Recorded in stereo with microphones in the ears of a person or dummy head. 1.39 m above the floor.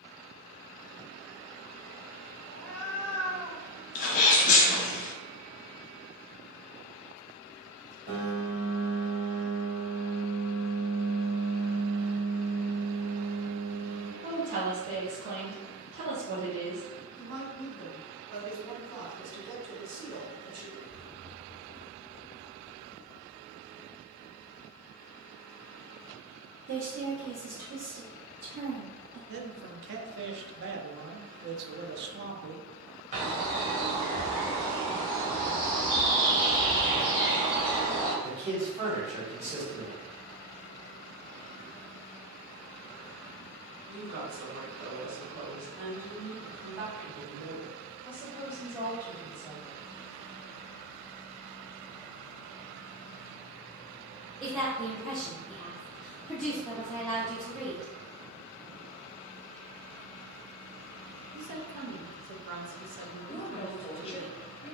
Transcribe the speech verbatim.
Tell us, they exclaimed. Tell us what it is. You might meet them, but his one thought was to get to the seal that she would. Their staircase is twisted, turned. Hidden from catfish to Babylon, it's a little swampy. The kids' furniture consisted of. You've got some work though, I suppose, and you need to come back and do it. I suppose he's altered himself. Is that the impression, he asked, produced by what I allowed you to read? You said coming, said Bransky suddenly.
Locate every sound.
2.5 s a cat meowing: centre (ahead or behind), 0.8 m
4.0 s a sneeze: 40° left (ahead or behind), 0.6 m
8.1 s a piano: 30° right (ahead or behind), 1.1 m
14.2 s a woman speaking: 45° right (ahead or behind), 0.7 m
17.1 s a woman speaking: 85° right, 1.7 m
20.9 s an explosion: 30° right (ahead or behind), 1.3 m
26.7 s a woman speaking: 70° right (ahead or behind), 1.2 m
29.3 s a man speaking: 60° right (ahead or behind), 0.6 m
33.1 s a bird: 40° right (ahead or behind), 1.0 m
38.2 s a man speaking: 30° right (ahead or behind), 1.1 m
43.9 s a woman speaking: 60° right (ahead or behind), 1.0 m
48.0 s a woman speaking: 10° right (ahead or behind), 0.7 m
54.4 s a woman speaking: centre (ahead or behind), 0.6 m
61.3 s a woman speaking: 45° right (ahead or behind), 0.7 m
63.3 s a woman speaking: 30° left (ahead or behind), 0.6 m